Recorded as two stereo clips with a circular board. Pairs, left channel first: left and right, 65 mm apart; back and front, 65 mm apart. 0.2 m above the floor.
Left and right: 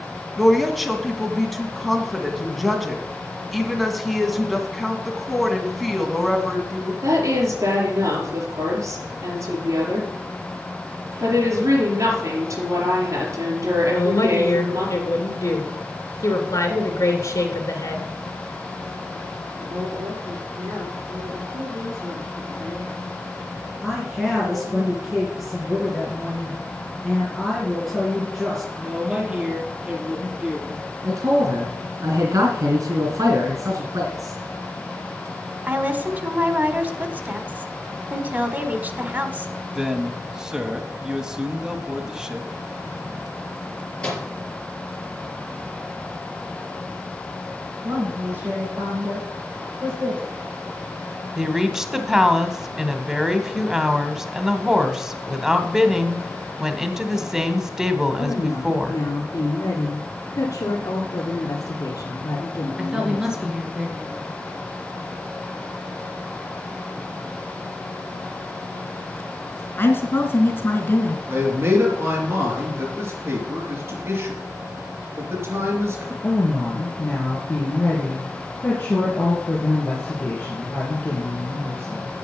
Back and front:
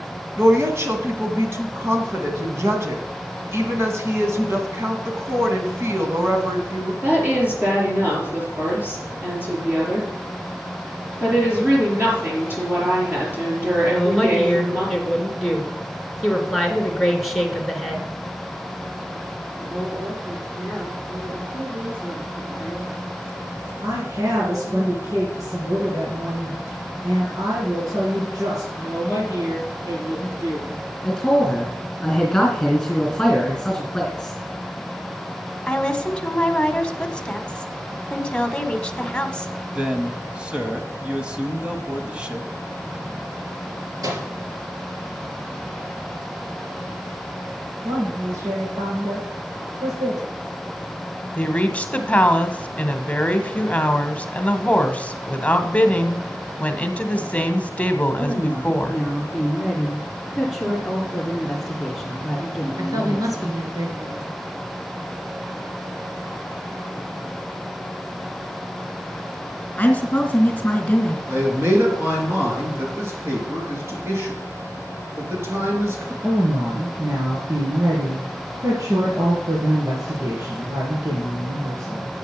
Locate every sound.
0.4 s a woman speaking: straight ahead, 2.0 m
7.0 s a woman speaking: 60° right, 5 m
13.8 s a woman speaking: 90° left, 2.5 m
19.6 s a woman speaking: 65° right, 5.5 m
23.8 s a woman speaking: 5° left, 3.5 m
28.8 s a woman speaking: 15° right, 6 m
31.0 s a man speaking: 100° right, 2.5 m
35.7 s a woman speaking: 120° right, 1.2 m
39.7 s a man speaking: 30° right, 1.0 m
44.0 s a microwave: 20° left, 4 m
47.8 s a woman speaking: 35° right, 7.5 m
51.4 s a woman speaking: 160° right, 1.1 m
58.2 s a woman speaking: 85° left, 2 m
62.8 s a woman speaking: 10° right, 3 m
69.8 s a woman speaking: 125° left, 2 m
71.3 s a man speaking: 45° right, 4 m
76.2 s a woman speaking: 35° left, 3.5 m